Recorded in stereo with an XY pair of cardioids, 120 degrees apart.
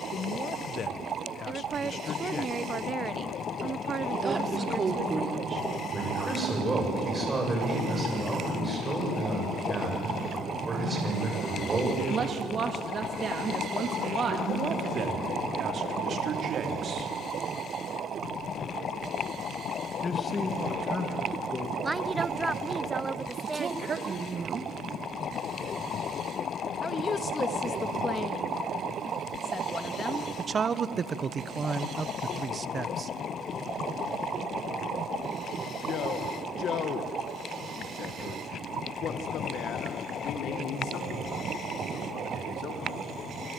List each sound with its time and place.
0.1 s a man speaking: 45° left, 0.8 m
1.5 s a woman speaking: 35° right, 0.5 m
4.2 s a woman speaking: 30° right, 3 m
5.9 s a man speaking: 20° right, 7.5 m
12.1 s a woman speaking: 45° right, 2.0 m
14.3 s a man speaking: 50° right, 3.5 m
20.0 s a man speaking: 25° left, 2 m
21.8 s a woman speaking: 15° right, 0.5 m
23.4 s a woman speaking: 35° right, 1.7 m
26.8 s a woman speaking: 30° left, 1.7 m
30.4 s a man speaking: 35° right, 1.0 m
35.9 s a man speaking: 60° left, 1.5 m
40.2 s a man speaking: 65° left, 4 m